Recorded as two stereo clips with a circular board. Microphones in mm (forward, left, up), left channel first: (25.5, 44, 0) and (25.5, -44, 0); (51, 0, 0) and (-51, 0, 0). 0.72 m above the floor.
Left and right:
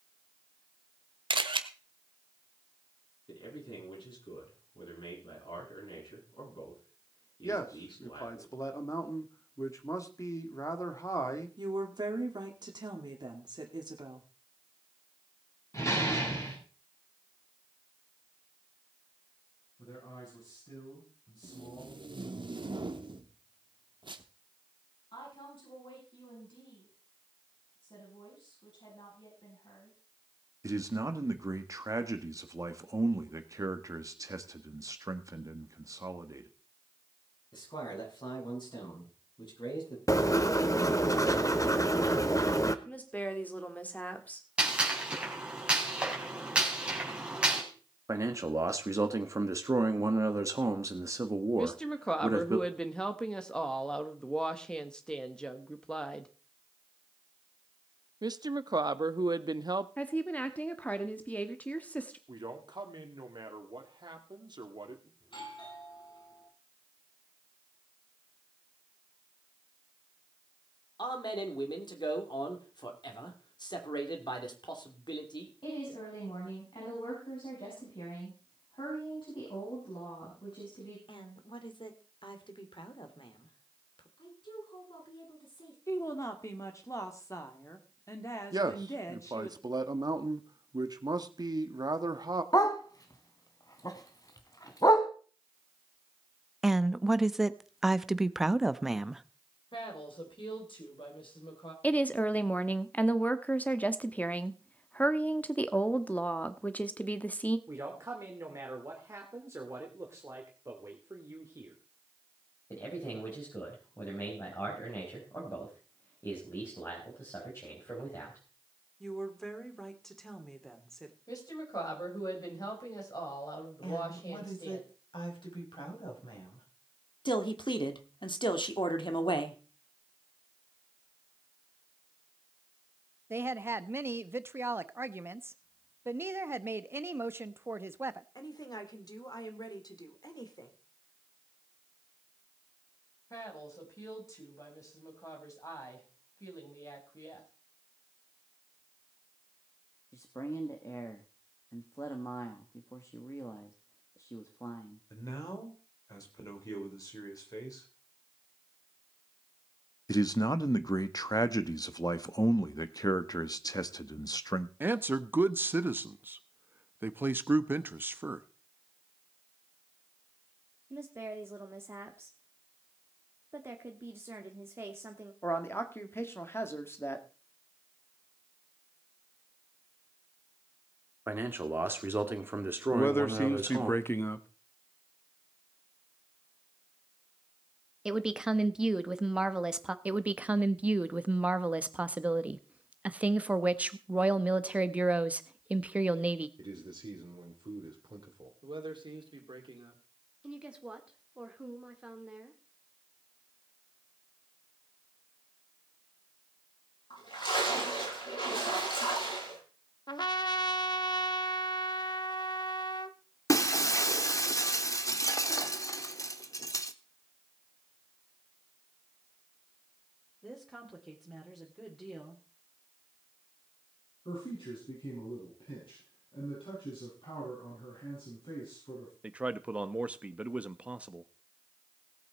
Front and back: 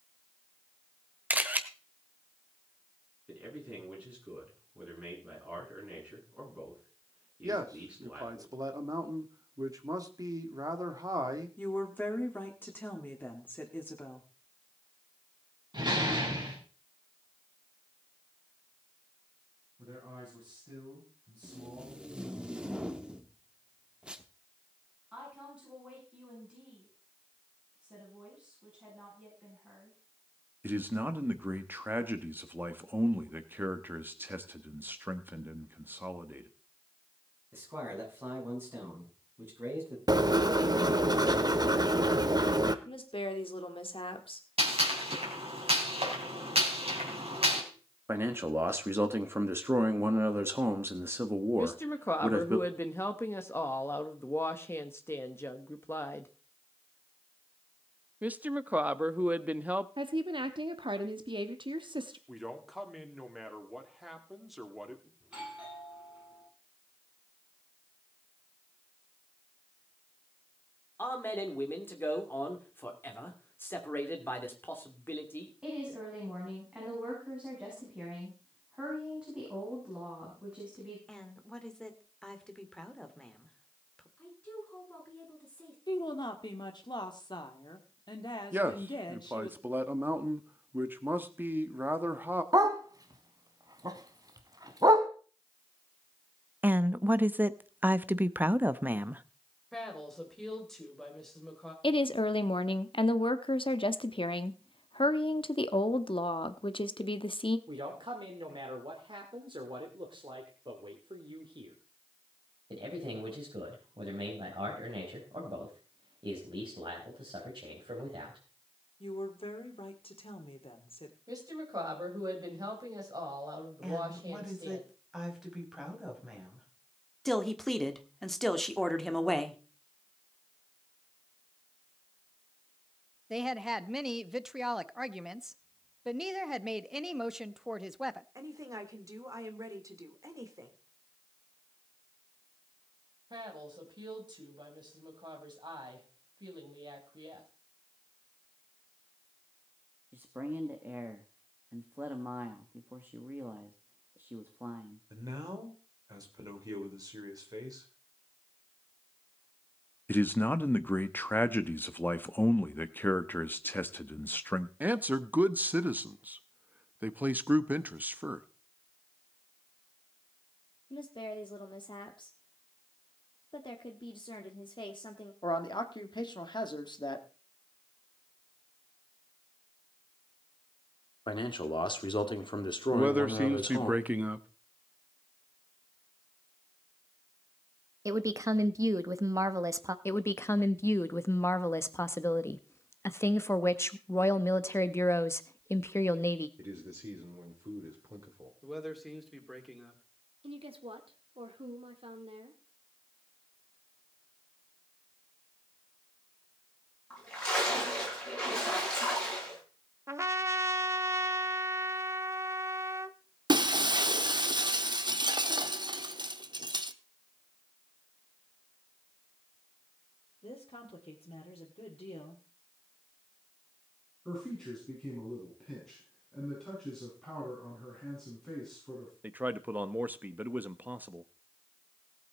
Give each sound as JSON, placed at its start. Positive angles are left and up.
{"t": 1.3, "sound": "a camera shutter", "azimuth_deg": -105, "distance_m": 1.1}
{"t": 3.3, "sound": "a man speaking", "azimuth_deg": 105, "distance_m": 9.0}
{"t": 7.4, "sound": "a man speaking", "azimuth_deg": 135, "distance_m": 1.7}
{"t": 11.6, "sound": "a woman speaking", "azimuth_deg": -70, "distance_m": 1.9}
{"t": 15.7, "sound": "a door slam", "azimuth_deg": 140, "distance_m": 6.0}
{"t": 19.8, "sound": "a man speaking", "azimuth_deg": 110, "distance_m": 7.0}
{"t": 21.4, "sound": "tape being pulled", "azimuth_deg": -100, "distance_m": 1.2}
{"t": 25.1, "sound": "a woman speaking", "azimuth_deg": 100, "distance_m": 7.5}
{"t": 30.6, "sound": "a man speaking", "azimuth_deg": -120, "distance_m": 1.5}
{"t": 37.5, "sound": "a man speaking", "azimuth_deg": 115, "distance_m": 7.0}
{"t": 40.1, "sound": "writing", "azimuth_deg": 135, "distance_m": 0.7}
{"t": 42.9, "sound": "a woman speaking", "azimuth_deg": 20, "distance_m": 1.9}
{"t": 44.6, "sound": "a gunshot", "azimuth_deg": -170, "distance_m": 4.0}
{"t": 48.1, "sound": "a man speaking", "azimuth_deg": -125, "distance_m": 1.1}
{"t": 51.6, "sound": "a woman speaking", "azimuth_deg": 20, "distance_m": 1.1}
{"t": 58.2, "sound": "a woman speaking", "azimuth_deg": -110, "distance_m": 0.7}
{"t": 60.0, "sound": "a woman speaking", "azimuth_deg": 160, "distance_m": 1.0}
{"t": 62.3, "sound": "a man speaking", "azimuth_deg": -90, "distance_m": 2.0}
{"t": 65.2, "sound": "a doorbell", "azimuth_deg": 100, "distance_m": 9.5}
{"t": 71.0, "sound": "a man speaking", "azimuth_deg": 65, "distance_m": 2.5}
{"t": 75.6, "sound": "a woman speaking", "azimuth_deg": 100, "distance_m": 5.5}
{"t": 81.1, "sound": "a woman speaking", "azimuth_deg": 85, "distance_m": 2.0}
{"t": 84.2, "sound": "a woman speaking", "azimuth_deg": 75, "distance_m": 9.0}
{"t": 85.9, "sound": "a woman speaking", "azimuth_deg": 40, "distance_m": 1.7}
{"t": 88.5, "sound": "a man speaking", "azimuth_deg": -115, "distance_m": 1.2}
{"t": 92.5, "sound": "a dog barking", "azimuth_deg": 130, "distance_m": 1.4}
{"t": 96.6, "sound": "a woman speaking", "azimuth_deg": -170, "distance_m": 0.6}
{"t": 99.7, "sound": "a woman speaking", "azimuth_deg": 85, "distance_m": 2.5}
{"t": 101.8, "sound": "a woman speaking", "azimuth_deg": 20, "distance_m": 1.0}
{"t": 107.7, "sound": "a man speaking", "azimuth_deg": -145, "distance_m": 2.0}
{"t": 112.7, "sound": "a man speaking", "azimuth_deg": 140, "distance_m": 4.0}
{"t": 119.0, "sound": "a woman speaking", "azimuth_deg": 5, "distance_m": 2.5}
{"t": 121.3, "sound": "a woman speaking", "azimuth_deg": 130, "distance_m": 5.0}
{"t": 123.8, "sound": "a woman speaking", "azimuth_deg": 95, "distance_m": 5.0}
{"t": 127.2, "sound": "a man speaking", "azimuth_deg": 90, "distance_m": 1.5}
{"t": 133.3, "sound": "a woman speaking", "azimuth_deg": -100, "distance_m": 0.6}
{"t": 138.3, "sound": "a woman speaking", "azimuth_deg": 125, "distance_m": 1.8}
{"t": 143.3, "sound": "a woman speaking", "azimuth_deg": 140, "distance_m": 4.0}
{"t": 150.1, "sound": "a man speaking", "azimuth_deg": 120, "distance_m": 1.2}
{"t": 155.1, "sound": "a man speaking", "azimuth_deg": 130, "distance_m": 3.5}
{"t": 160.1, "sound": "a man speaking", "azimuth_deg": 65, "distance_m": 0.8}
{"t": 164.8, "sound": "a man speaking", "azimuth_deg": -125, "distance_m": 0.6}
{"t": 170.9, "sound": "a woman speaking", "azimuth_deg": -30, "distance_m": 1.3}
{"t": 175.4, "sound": "a man speaking", "azimuth_deg": 30, "distance_m": 1.6}
{"t": 181.3, "sound": "a man speaking", "azimuth_deg": -30, "distance_m": 1.7}
{"t": 182.9, "sound": "a man speaking", "azimuth_deg": 120, "distance_m": 0.8}
{"t": 188.1, "sound": "a woman speaking", "azimuth_deg": -165, "distance_m": 0.8}
{"t": 190.1, "sound": "a woman speaking", "azimuth_deg": -35, "distance_m": 0.7}
{"t": 196.6, "sound": "a man speaking", "azimuth_deg": -125, "distance_m": 2.0}
{"t": 198.6, "sound": "a man speaking", "azimuth_deg": -90, "distance_m": 2.5}
{"t": 200.4, "sound": "a woman speaking", "azimuth_deg": -170, "distance_m": 1.8}
{"t": 207.1, "sound": "a splash", "azimuth_deg": 80, "distance_m": 9.5}
{"t": 210.1, "sound": "a trumpet", "azimuth_deg": 120, "distance_m": 0.6}
{"t": 213.5, "sound": "breaking glass", "azimuth_deg": 140, "distance_m": 0.8}
{"t": 220.4, "sound": "a woman speaking", "azimuth_deg": 0, "distance_m": 2.0}
{"t": 224.2, "sound": "a man speaking", "azimuth_deg": 85, "distance_m": 6.0}
{"t": 229.2, "sound": "a man speaking", "azimuth_deg": -140, "distance_m": 0.7}